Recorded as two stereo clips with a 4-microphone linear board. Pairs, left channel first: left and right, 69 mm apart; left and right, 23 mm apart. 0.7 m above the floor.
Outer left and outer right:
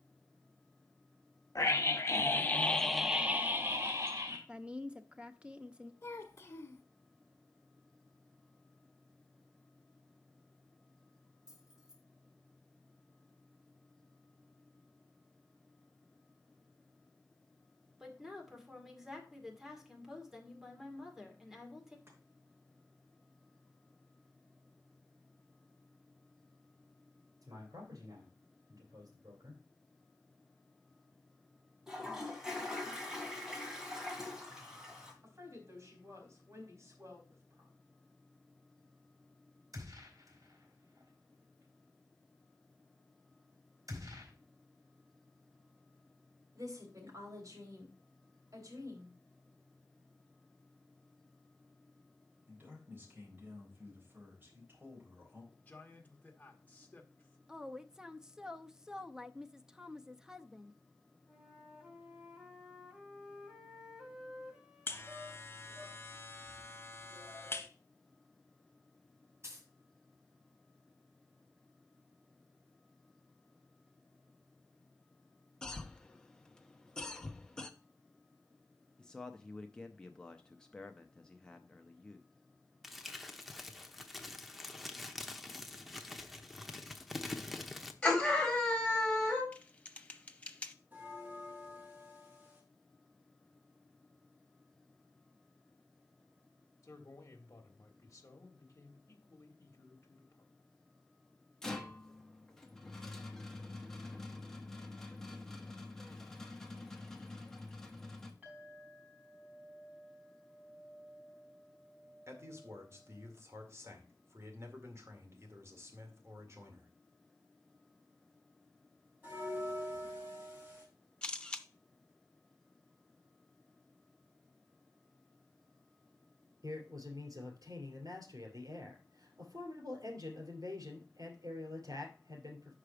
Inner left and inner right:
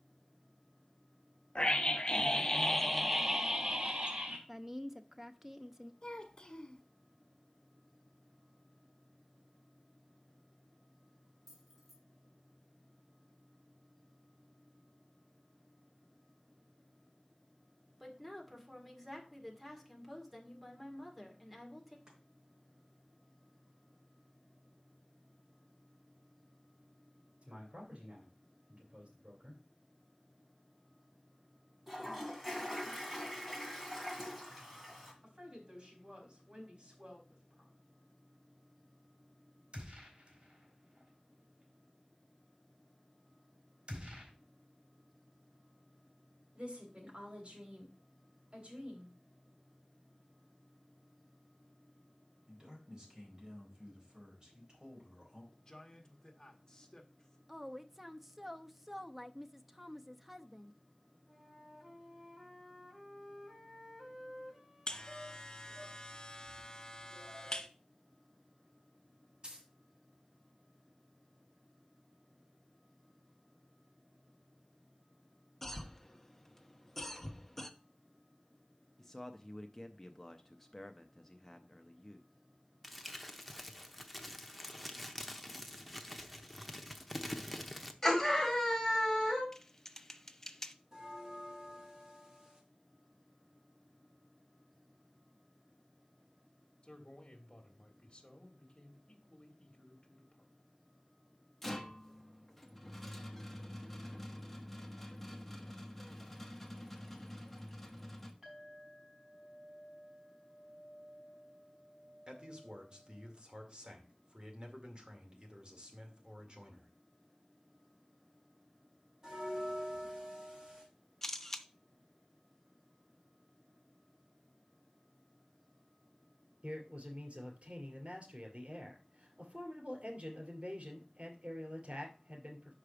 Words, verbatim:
By means of crafty insinuation. But now perform exactly the task imposed on you by my mother, and I will take... It's my property now, interposed the broker. Offended though she was, Wendy swelled with pride. This had been all a dream. A dream. Darkness came down through the firs. He told her all. Giant with the axe stepped. Oh, it sounds so, so like Missus Thomas's husband. He saw that he would again be obliged to experiment as he had in early youth. Sir Gawain thought it might be so, and became equally eager to depart. At these words, the youth's heart sank, for he had never been trained either as a smith or a joiner. Here was a means of obtaining the mastery of the air. A formidable engine of invasion and aerial attack had been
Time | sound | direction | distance
1.6 | a scream | 55° left (ahead or behind) | 1.5 m
4.5 | a woman speaking | 15° right (ahead or behind) | 0.7 m
6.0 | a child speaking | 45° left (ahead or behind) | 1.1 m
11.5 | keys jangling | 5° right (ahead or behind) | 2.5 m
18.0 | a woman speaking | 5° right (ahead or behind) | 2 m
22.1 | chopping | 35° right (ahead or behind) | 3.5 m
27.4 | a man speaking | 70° right (ahead or behind) | 2.5 m
31.9 | a toilet flushing | 5° right (ahead or behind) | 2 m
35.2 | a woman speaking | 45° right (ahead or behind) | 4 m
39.7 | a gunshot | 55° right (ahead or behind) | 3.5 m
46.5 | a woman speaking | 55° right (ahead or behind) | 3.5 m
52.5 | a man speaking | 30° right (ahead or behind) | 3.5 m
55.5 | a man speaking | 25° left (ahead or behind) | 1.6 m
57.5 | a woman speaking | 10° right (ahead or behind) | 0.5 m
61.3 | a flute | 10° right (ahead or behind) | 1.6 m
64.9 | a buzzer | 35° left (ahead or behind) | 0.9 m
69.4 | a dropped coin | 40° right (ahead or behind) | 2 m
75.6 | a cough | 10° left (ahead or behind) | 0.9 m
79.0 | a man speaking | 10° left (ahead or behind) | 0.5 m
82.8 | crumpling | centre (ahead or behind) | 0.8 m
88.0 | a scream | 15° left (ahead or behind) | 4.5 m
89.5 | typing on a keyboard | 20° left (ahead or behind) | 0.6 m
90.9 | a bell | 25° right (ahead or behind) | 2.5 m
96.8 | a man speaking | 50° left (ahead or behind) | 1.6 m
101.6 | a rattle | 10° left (ahead or behind) | 1.0 m
108.4 | a clink | 20° right (ahead or behind) | 5 m
112.3 | a man speaking | 45° right (ahead or behind) | 1.9 m
119.2 | a bell | 25° right (ahead or behind) | 5 m
121.2 | a camera shutter | 15° left (ahead or behind) | 0.6 m
126.6 | a man speaking | 70° right (ahead or behind) | 2.5 m